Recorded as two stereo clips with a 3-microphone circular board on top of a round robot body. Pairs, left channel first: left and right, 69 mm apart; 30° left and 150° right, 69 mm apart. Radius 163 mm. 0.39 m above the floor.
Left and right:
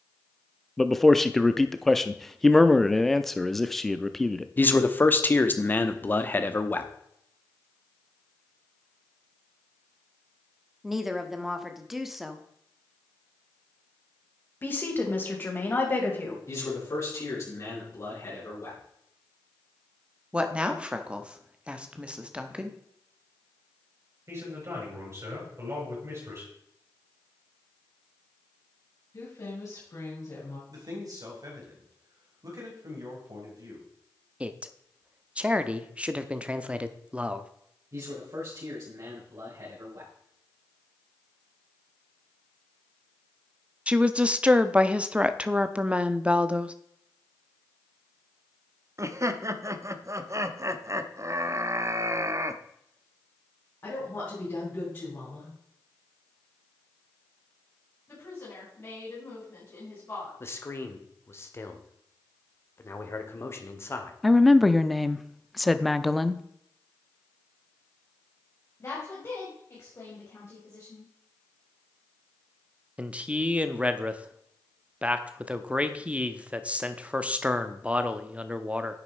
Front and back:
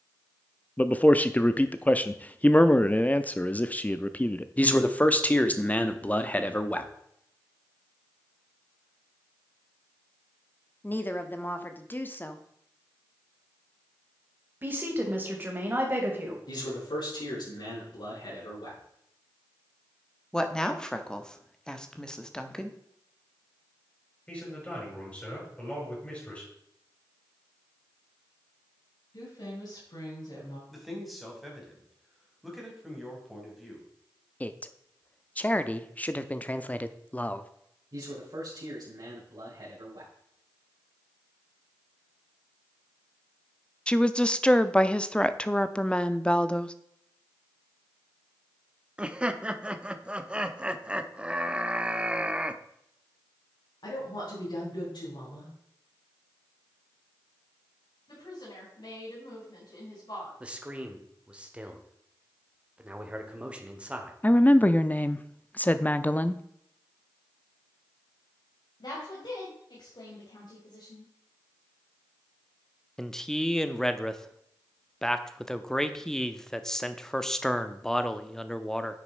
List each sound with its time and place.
0.8 s a man speaking: 5° left, 0.8 m
4.6 s a man speaking: 70° left, 1.2 m
10.8 s a woman speaking: 10° right, 1.4 m
14.6 s a woman speaking: 150° left, 2.5 m
16.5 s a man speaking: 40° left, 6 m
20.3 s a woman speaking: 40° right, 1.5 m
24.3 s a man speaking: 45° right, 7 m
29.1 s a woman speaking: 50° left, 6.5 m
30.7 s a man speaking: 60° right, 4 m
34.4 s a man speaking: 30° right, 0.9 m
37.9 s a man speaking: 120° right, 3.5 m
43.9 s a woman speaking: 35° right, 0.8 m
49.0 s laughter: 80° right, 1.2 m
53.8 s a woman speaking: 35° left, 5.5 m
58.1 s a woman speaking: 30° left, 6 m
60.4 s a man speaking: 140° left, 1.6 m
64.2 s a woman speaking: 5° right, 0.8 m
68.8 s a woman speaking: 40° left, 3 m
73.0 s a man speaking: 45° right, 1.0 m